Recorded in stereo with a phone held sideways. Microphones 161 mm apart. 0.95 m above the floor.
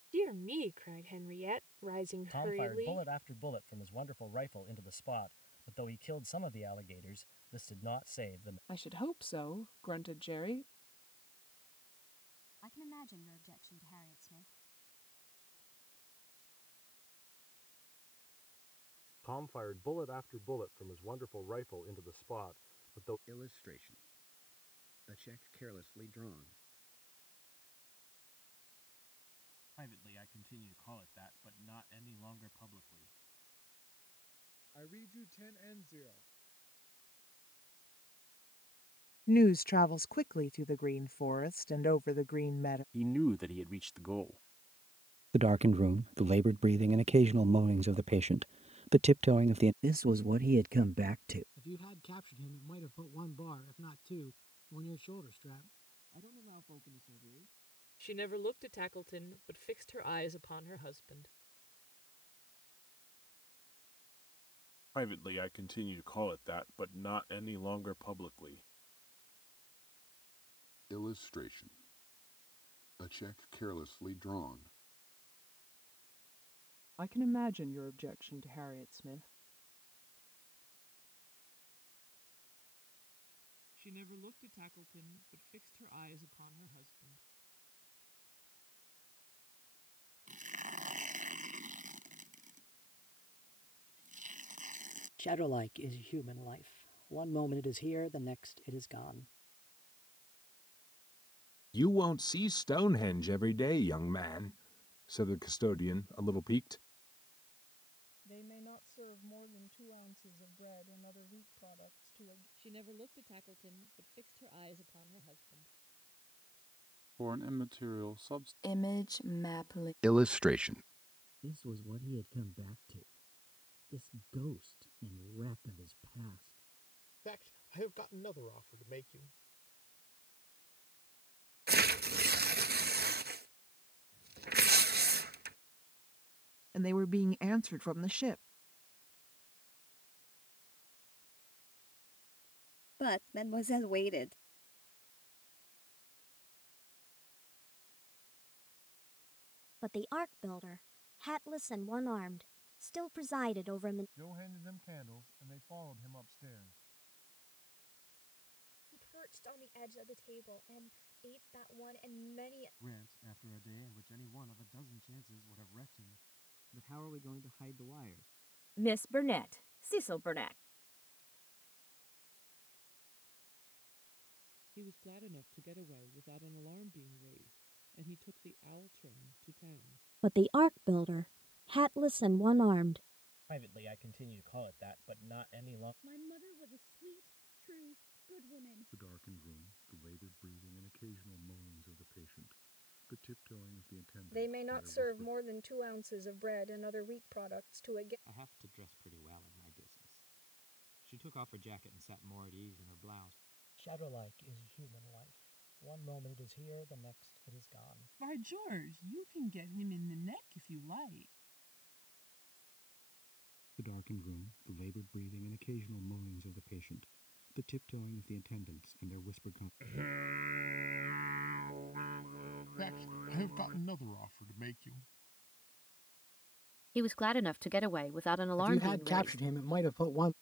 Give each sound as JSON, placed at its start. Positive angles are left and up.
{"t": 0.1, "sound": "a woman speaking", "side_deg": -55}
{"t": 2.3, "sound": "a man speaking", "side_deg": 65}
{"t": 8.7, "sound": "a woman speaking", "side_deg": 35}
{"t": 12.6, "sound": "a woman speaking", "side_deg": 20}
{"t": 19.2, "sound": "a man speaking", "side_deg": 10}
{"t": 23.3, "sound": "a man speaking", "side_deg": -5}
{"t": 29.8, "sound": "a man speaking", "side_deg": 15}
{"t": 34.7, "sound": "a woman speaking", "side_deg": 20}
{"t": 39.3, "sound": "a woman speaking", "side_deg": 70}
{"t": 42.9, "sound": "a man speaking", "side_deg": -5}
{"t": 45.3, "sound": "a man speaking", "side_deg": -45}
{"t": 49.8, "sound": "a man speaking", "side_deg": -65}
{"t": 51.6, "sound": "a man speaking", "side_deg": 35}
{"t": 56.1, "sound": "a man speaking", "side_deg": -55}
{"t": 58.0, "sound": "a woman speaking", "side_deg": 80}
{"t": 65.0, "sound": "a man speaking", "side_deg": 25}
{"t": 70.9, "sound": "a man speaking", "side_deg": 30}
{"t": 77.0, "sound": "a woman speaking", "side_deg": -15}
{"t": 83.8, "sound": "a woman speaking", "side_deg": -60}
{"t": 90.3, "sound": "tearing paper", "side_deg": -55}
{"t": 95.2, "sound": "a man speaking", "side_deg": 55}
{"t": 101.7, "sound": "a man speaking", "side_deg": 25}
{"t": 108.2, "sound": "a woman speaking", "side_deg": 55}
{"t": 112.6, "sound": "a woman speaking", "side_deg": -35}
{"t": 117.2, "sound": "a man speaking", "side_deg": -30}
{"t": 118.6, "sound": "a woman speaking", "side_deg": 25}
{"t": 120.0, "sound": "a man speaking", "side_deg": -5}
{"t": 121.4, "sound": "a man speaking", "side_deg": -30}
{"t": 127.2, "sound": "a man speaking", "side_deg": 55}
{"t": 131.7, "sound": "tearing paper", "side_deg": -85}
{"t": 136.7, "sound": "a woman speaking", "side_deg": -5}
{"t": 143.0, "sound": "a woman speaking", "side_deg": 65}
{"t": 149.8, "sound": "a woman speaking", "side_deg": -5}
{"t": 154.2, "sound": "a man speaking", "side_deg": -20}
{"t": 158.9, "sound": "a woman speaking", "side_deg": 60}
{"t": 162.8, "sound": "a man speaking", "side_deg": 25}
{"t": 166.7, "sound": "a man speaking", "side_deg": -10}
{"t": 168.8, "sound": "a woman speaking", "side_deg": 15}
{"t": 174.8, "sound": "a woman speaking", "side_deg": -90}
{"t": 180.2, "sound": "a woman speaking", "side_deg": -35}
{"t": 183.5, "sound": "a man speaking", "side_deg": -65}
{"t": 186.0, "sound": "a woman speaking", "side_deg": -55}
{"t": 188.9, "sound": "a man speaking", "side_deg": 10}
{"t": 194.3, "sound": "a woman speaking", "side_deg": -85}
{"t": 198.3, "sound": "a man speaking", "side_deg": -45}
{"t": 203.8, "sound": "a man speaking", "side_deg": 40}
{"t": 208.2, "sound": "a woman speaking", "side_deg": -60}
{"t": 213.8, "sound": "a man speaking", "side_deg": 55}
{"t": 219.8, "sound": "singing", "side_deg": -65}
{"t": 222.8, "sound": "a man speaking", "side_deg": 65}
{"t": 226.9, "sound": "a woman speaking", "side_deg": 10}
{"t": 228.6, "sound": "a man speaking", "side_deg": 25}